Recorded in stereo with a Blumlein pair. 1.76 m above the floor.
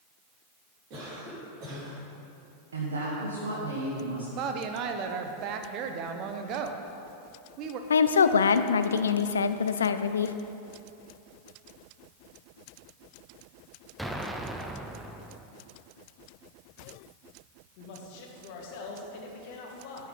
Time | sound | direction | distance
0.9 | a cough | 35° right | 4 m
2.7 | a woman speaking | 65° right | 2 m
4.3 | a woman speaking | 35° right | 1.1 m
7.9 | a woman speaking | 70° left | 0.5 m
14.0 | an explosion | 5° right | 0.7 m
17.8 | a man speaking | 45° left | 2.0 m